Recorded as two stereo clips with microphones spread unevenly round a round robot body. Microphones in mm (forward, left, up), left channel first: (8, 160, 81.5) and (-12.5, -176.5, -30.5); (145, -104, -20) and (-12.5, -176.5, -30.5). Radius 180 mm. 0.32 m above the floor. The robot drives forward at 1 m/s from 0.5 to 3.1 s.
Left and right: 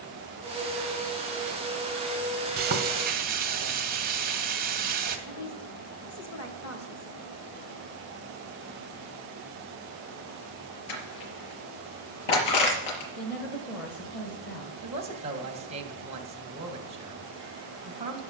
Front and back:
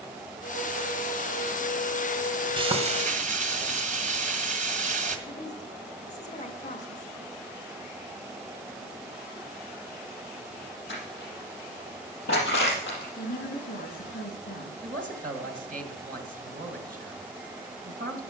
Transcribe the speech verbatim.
He never before supposed how. He was a fellow I stayed with once in Warwickshire. He farmed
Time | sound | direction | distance
2.6 | frying | 110° right | 1.7 m
5.3 | a woman speaking | 35° left | 1.3 m
10.9 | crushing | 80° left | 5 m
13.2 | a woman speaking | 70° left | 1.9 m
14.8 | a man speaking | 145° right | 2 m